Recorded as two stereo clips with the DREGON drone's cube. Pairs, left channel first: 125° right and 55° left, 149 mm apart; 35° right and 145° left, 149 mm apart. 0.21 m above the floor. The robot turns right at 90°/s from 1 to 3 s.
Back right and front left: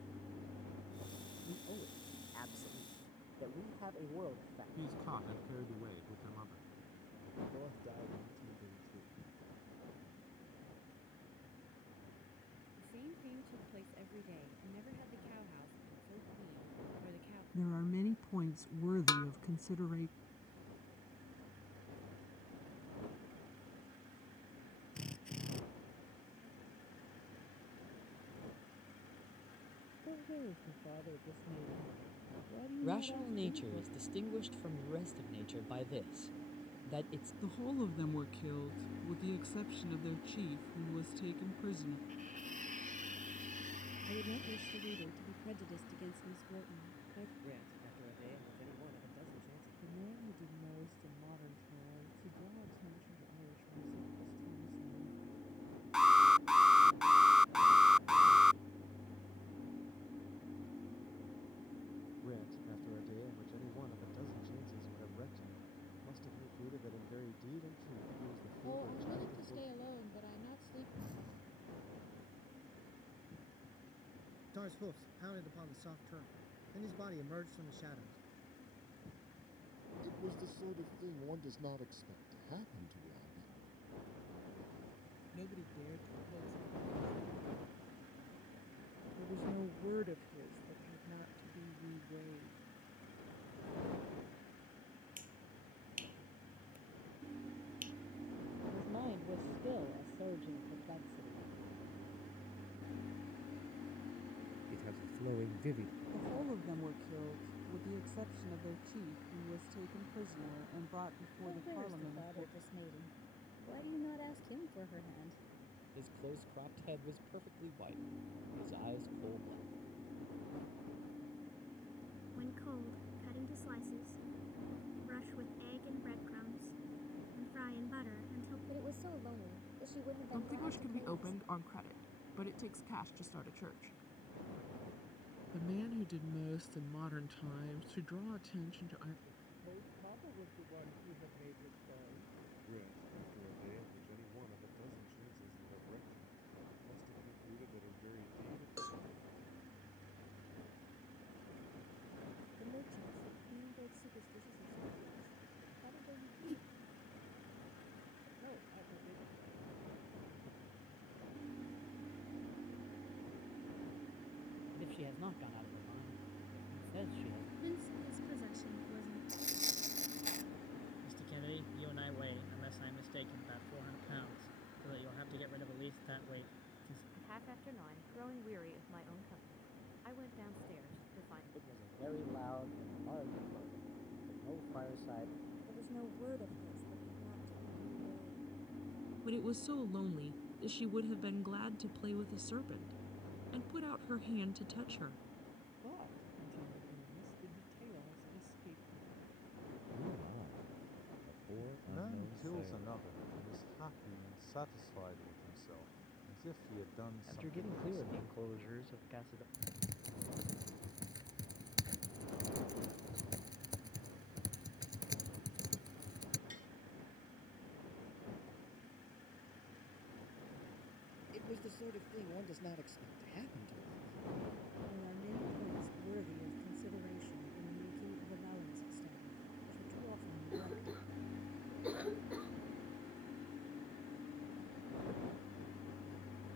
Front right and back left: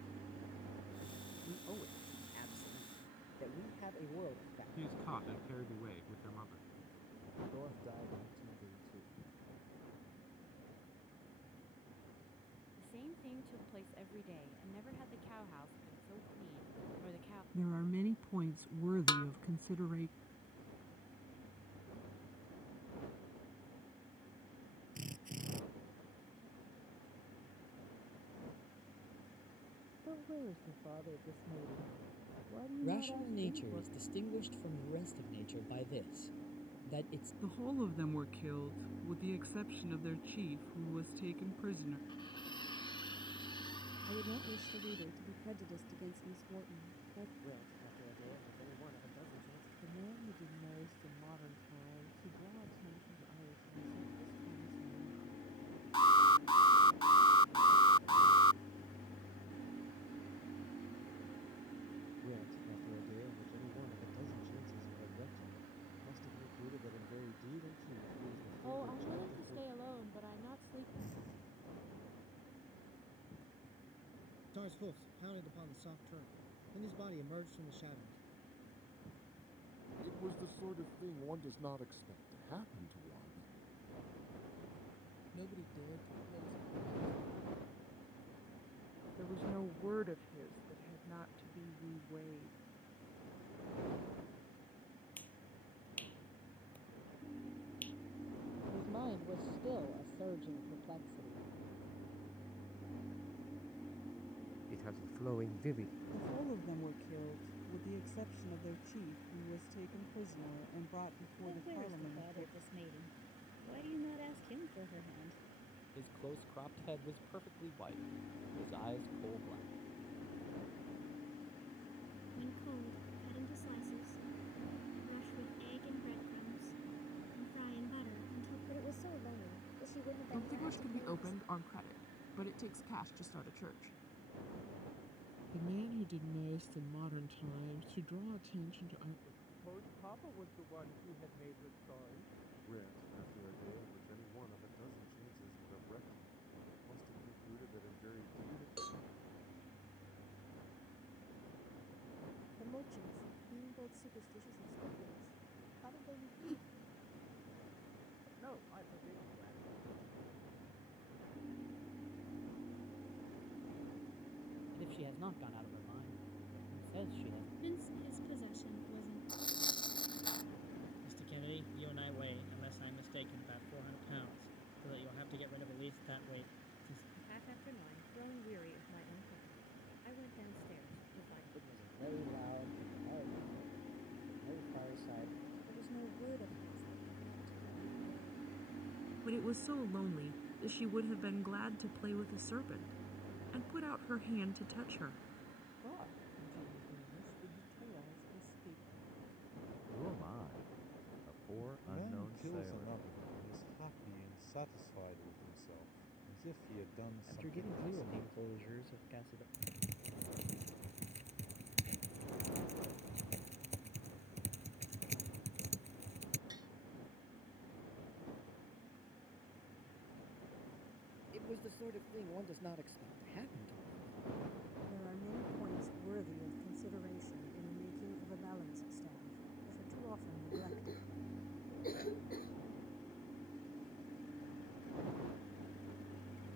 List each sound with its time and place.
1.4 s a man speaking: 140° right; by 4.7 s straight ahead
4.8 s a man speaking: 40° left
7.5 s a man speaking: 90° left
12.8 s a woman speaking: 55° left
17.5 s a woman speaking: 160° right
19.1 s a snare drum: 75° right
24.9 s a drill: 150° left
30.1 s a woman speaking: 150° right
32.8 s a man speaking: 30° right
37.4 s a woman speaking: 145° right
42.1 s cutlery clinking: 25° left
44.0 s a woman speaking: 150° right
47.4 s a man speaking: 25° left
49.8 s a woman speaking: 85° left
55.9 s an alarm: 25° right
62.2 s a man speaking: straight behind
68.6 s a woman speaking: 140° right
71.0 s an explosion: 5° right
74.5 s a man speaking: 115° left
80.0 s a man speaking: 70° left
85.3 s a woman speaking: 90° right
89.2 s a woman speaking: 65° left
95.2 s a finger snap: 45° left
98.7 s a woman speaking: 90° left
104.7 s a man speaking: 50° left
106.1 s a woman speaking: straight ahead
111.5 s a woman speaking: 175° left
116.0 s a man speaking: 45° left
122.3 s a woman speaking: 15° right
128.7 s a woman speaking: straight ahead
130.3 s a woman speaking: 75° right
135.5 s a woman speaking: 145° left
139.2 s a woman speaking: 45° left
142.7 s a man speaking: 25° left
148.8 s a cowbell: 120° left
152.6 s a woman speaking: 55° left
156.4 s a whoosh: 65° left
158.2 s a man speaking: 70° left
164.7 s a man speaking: 95° left
167.6 s a woman speaking: straight ahead
169.3 s tearing paper: 25° left
171.0 s a man speaking: 75° right
177.1 s a woman speaking: 25° right
181.5 s a man speaking: 155° left
185.7 s a woman speaking: 20° right
189.2 s a woman speaking: 80° left
195.8 s a woman speaking: 95° left
199.9 s a man speaking: 60° left
201.9 s a man speaking: 65° right
207.3 s a man speaking: 40° right
209.5 s typing on a keyboard: 115° left
216.5 s tapping: 80° left
221.3 s a man speaking: 135° right
224.9 s a woman speaking: 75° left
230.5 s a cough: 25° right